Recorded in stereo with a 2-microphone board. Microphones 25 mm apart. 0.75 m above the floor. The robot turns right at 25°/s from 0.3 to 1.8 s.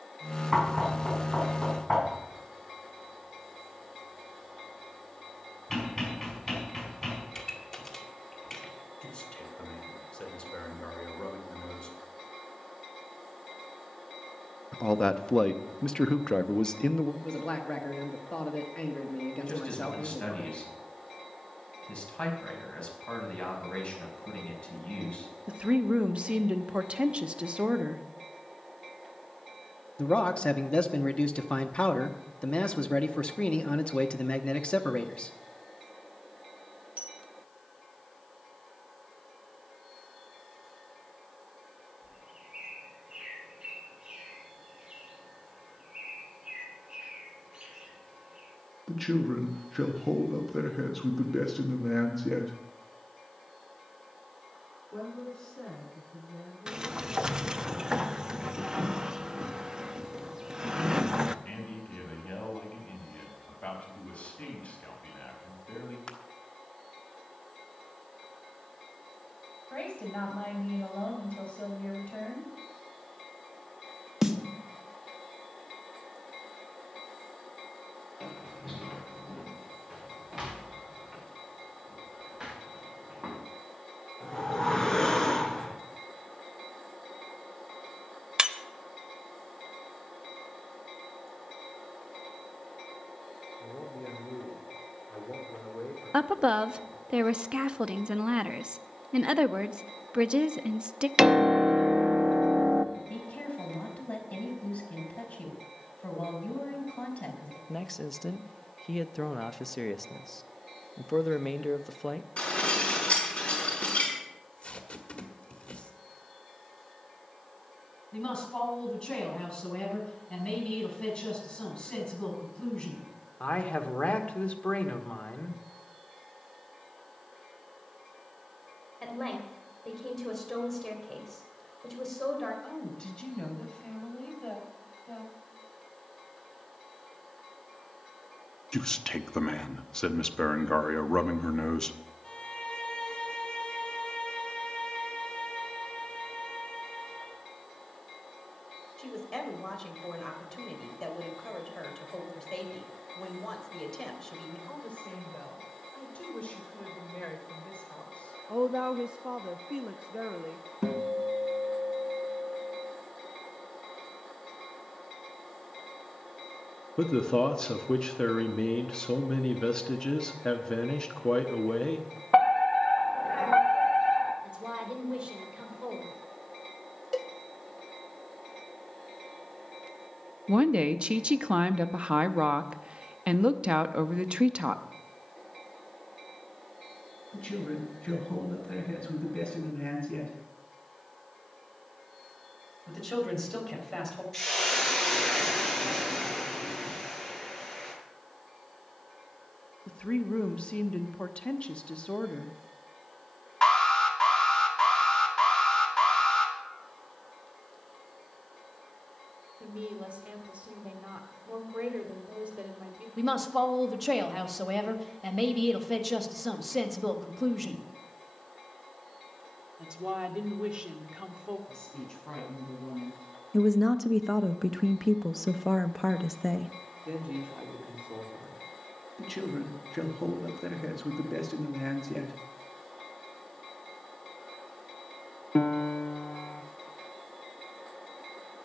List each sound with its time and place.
0.5 s knocking: 15° right (ahead or behind), 5.5 m; by 7.2 s 20° left (ahead or behind), 5.5 m
7.3 s a pop: 20° left (ahead or behind), 2 m
9.0 s a man speaking: 45° left (ahead or behind), 3.5 m
14.7 s a man speaking: 35° left (ahead or behind), 0.7 m
17.2 s a man speaking: 50° left (ahead or behind), 1.2 m
19.5 s a man speaking: 50° left (ahead or behind), 5 m
25.5 s a woman speaking: 45° right (ahead or behind), 0.9 m
30.0 s a man speaking: 55° left (ahead or behind), 0.9 m
37.0 s a bell: 70° right (ahead or behind), 1.4 m
42.0 s a bird: 35° right (ahead or behind), 7 m
48.9 s a man speaking: 5° left (ahead or behind), 1.2 m
54.9 s a woman speaking: 25° left (ahead or behind), 8 m
56.7 s a sliding door: 25° right (ahead or behind), 0.5 m
61.5 s a man speaking: 80° left, 4.5 m
66.1 s crushing: 45° left (ahead or behind), 1.5 m
69.7 s a woman speaking: 60° left (ahead or behind), 5 m
74.2 s a snare drum: 20° right (ahead or behind), 1.3 m
78.2 s footsteps: 5° left (ahead or behind), 5.5 m; by 83.4 s 35° right (ahead or behind), 6 m
84.2 s a whoosh: 25° left (ahead or behind), 3 m
88.4 s breaking glass: 40° right (ahead or behind), 0.8 m
93.6 s a man speaking: 40° left (ahead or behind), 2 m
96.1 s a woman speaking: 40° right (ahead or behind), 0.6 m
101.2 s a piano: 20° right (ahead or behind), 0.7 m
103.0 s a woman speaking: 75° left (ahead or behind), 4.5 m
107.7 s a man speaking: 15° left (ahead or behind), 0.5 m
112.4 s dishes clattering: 60° left (ahead or behind), 5 m
114.3 s tape being pulled: 60° left (ahead or behind), 1.6 m
118.1 s a woman speaking: 35° left (ahead or behind), 6.5 m
123.4 s a man speaking: 75° left (ahead or behind), 1.5 m
129.0 s a woman speaking: 10° left (ahead or behind), 3 m
132.6 s a woman speaking: 40° left (ahead or behind), 3.5 m
138.7 s a man speaking: 30° left (ahead or behind), 0.9 m
142.2 s a violin: 45° left (ahead or behind), 2 m
149.0 s a woman speaking: 20° left (ahead or behind), 3 m
154.7 s a woman speaking: 70° left (ahead or behind), 3 m
158.5 s a woman speaking: 40° right (ahead or behind), 0.6 m
160.8 s a guitar: 35° right (ahead or behind), 1.9 m
167.0 s a man speaking: 35° left (ahead or behind), 1.0 m
172.3 s a fire alarm: 25° left (ahead or behind), 2 m
174.4 s a woman speaking: 50° right (ahead or behind), 3.5 m
177.1 s a cowbell: centre (ahead or behind), 0.5 m
180.5 s a woman speaking: 45° right (ahead or behind), 0.7 m
187.3 s a man speaking: 55° left (ahead or behind), 6 m
192.9 s a man speaking: 15° left (ahead or behind), 4.5 m
194.3 s a hiss: 15° left (ahead or behind), 8 m
199.9 s a woman speaking: 55° left (ahead or behind), 0.9 m
203.6 s an alarm: 35° left (ahead or behind), 2.5 m
209.6 s a woman speaking: 65° right (ahead or behind), 1.6 m
213.2 s a woman speaking: 5° left (ahead or behind), 1.3 m
219.8 s a woman speaking: 40° right (ahead or behind), 1.8 m
221.7 s a woman speaking: 30° left (ahead or behind), 6.5 m
223.5 s a woman speaking: 5° right (ahead or behind), 0.5 m
227.1 s a man speaking: 55° right (ahead or behind), 2.5 m
229.2 s a man speaking: 5° left (ahead or behind), 1.2 m
235.6 s a piano: 75° left (ahead or behind), 0.6 m